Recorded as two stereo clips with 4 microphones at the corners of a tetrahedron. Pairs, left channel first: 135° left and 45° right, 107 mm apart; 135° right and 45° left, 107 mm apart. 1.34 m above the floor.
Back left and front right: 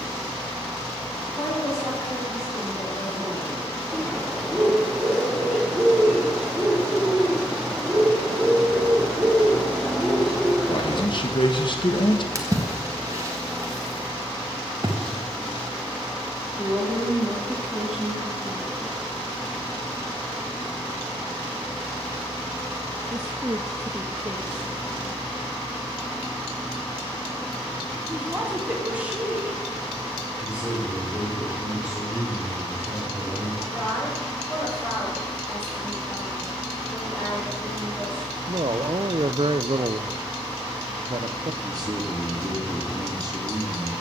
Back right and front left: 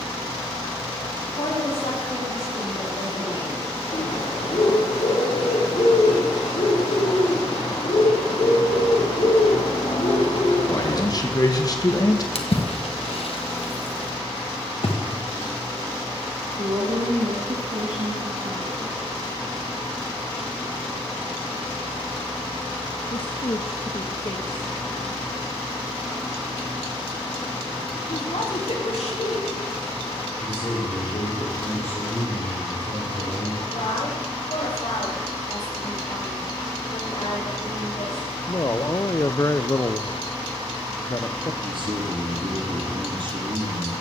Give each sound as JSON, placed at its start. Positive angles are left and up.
{"t": 1.4, "sound": "a woman speaking", "azimuth_deg": -165, "distance_m": 8.0}
{"t": 3.9, "sound": "a bird", "azimuth_deg": -135, "distance_m": 2.5}
{"t": 10.7, "sound": "a man speaking", "azimuth_deg": 175, "distance_m": 1.8}
{"t": 12.3, "sound": "a splash", "azimuth_deg": -105, "distance_m": 1.6}
{"t": 16.6, "sound": "a woman speaking", "azimuth_deg": 40, "distance_m": 2.5}
{"t": 23.1, "sound": "a woman speaking", "azimuth_deg": -100, "distance_m": 1.3}
{"t": 28.1, "sound": "a woman speaking", "azimuth_deg": -125, "distance_m": 3.0}
{"t": 30.4, "sound": "a man speaking", "azimuth_deg": -125, "distance_m": 4.5}
{"t": 33.6, "sound": "a woman speaking", "azimuth_deg": -145, "distance_m": 6.5}
{"t": 38.5, "sound": "a man speaking", "azimuth_deg": -75, "distance_m": 0.5}
{"t": 41.6, "sound": "a man speaking", "azimuth_deg": 5, "distance_m": 2.5}